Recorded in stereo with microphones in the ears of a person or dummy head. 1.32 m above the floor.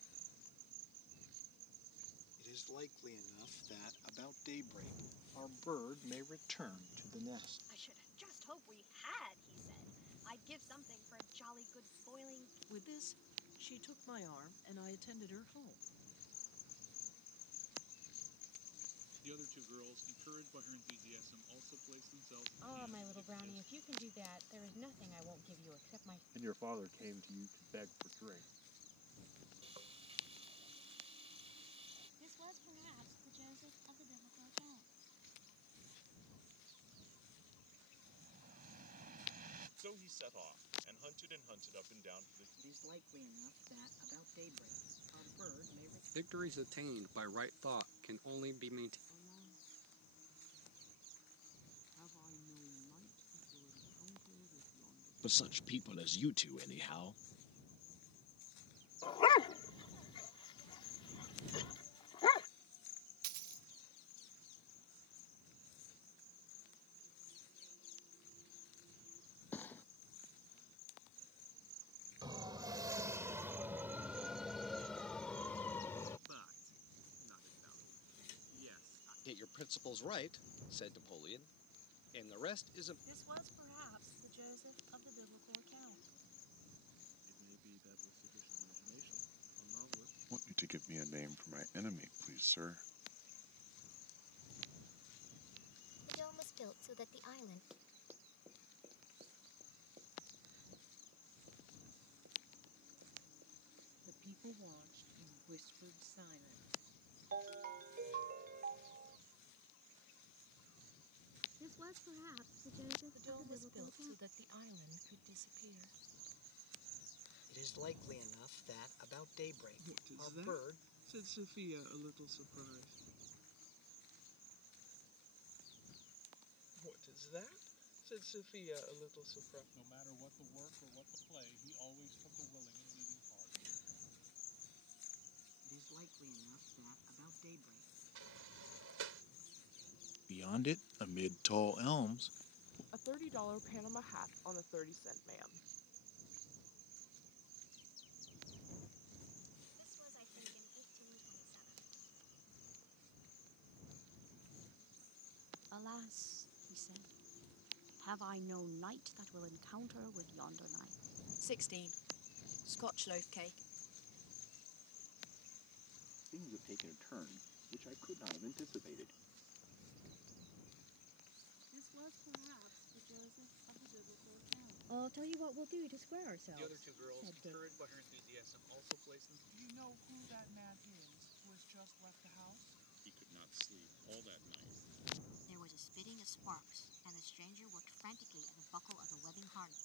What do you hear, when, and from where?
2.4 s a man speaking: 60° left (ahead or behind); by 7.6 s 30° right (ahead or behind)
7.7 s a woman speaking: centre (ahead or behind)
12.7 s a woman speaking: 65° left (ahead or behind)
19.2 s a man speaking: 40° right (ahead or behind)
22.6 s a woman speaking: 10° right (ahead or behind)
26.3 s a man speaking: 15° right (ahead or behind)
29.6 s frying: 30° right (ahead or behind)
32.2 s a woman speaking: 35° right (ahead or behind)
38.0 s an explosion: 45° right (ahead or behind)
39.8 s a man speaking: 50° right (ahead or behind)
42.6 s a man speaking: 60° right (ahead or behind)
46.1 s a man speaking: 70° right (ahead or behind)
49.1 s a woman speaking: 10° left (ahead or behind)
55.2 s a man speaking: 30° left (ahead or behind)
59.0 s a dog barking: 30° left (ahead or behind)
63.2 s a dropped coin: 50° right (ahead or behind)
69.5 s a thud: 10° left (ahead or behind)
72.2 s a siren: 25° right (ahead or behind); by 76.2 s 15° left (ahead or behind)
76.3 s a man speaking: 90° right
79.2 s a man speaking: 25° left (ahead or behind)
83.1 s a woman speaking: 80° right
87.3 s a man speaking: 55° right (ahead or behind)
90.3 s a man speaking: 15° right (ahead or behind)
96.1 s a woman speaking: 70° left (ahead or behind)
97.7 s running footsteps: 5° right (ahead or behind); by 105.0 s 65° right (ahead or behind)
104.1 s a woman speaking: 60° right (ahead or behind)
107.3 s a ringtone: 50° right (ahead or behind)
111.6 s a woman speaking: 15° right (ahead or behind)
113.1 s a woman speaking: 60° right (ahead or behind)
117.5 s a man speaking: 65° left (ahead or behind)
119.8 s a woman speaking: 65° right (ahead or behind)
126.8 s a woman speaking: 5° left (ahead or behind)
129.7 s a man speaking: 30° left (ahead or behind)
135.6 s a man speaking: 65° right (ahead or behind)
138.2 s a sliding door: 75° right (ahead or behind)
140.3 s a man speaking: 30° left (ahead or behind)
142.9 s a woman speaking: 60° left (ahead or behind)
149.8 s a woman speaking: 85° right
155.7 s a woman speaking: 75° right (ahead or behind)
161.4 s a woman speaking: 75° left (ahead or behind)
166.3 s a man speaking: 5° left (ahead or behind)
171.7 s a woman speaking: 65° right (ahead or behind)
174.9 s a woman speaking: 45° right (ahead or behind)
176.6 s a man speaking: 60° right (ahead or behind)
179.5 s a woman speaking: 50° right (ahead or behind)
183.1 s a man speaking: 45° right (ahead or behind)
185.5 s a woman speaking: 90° left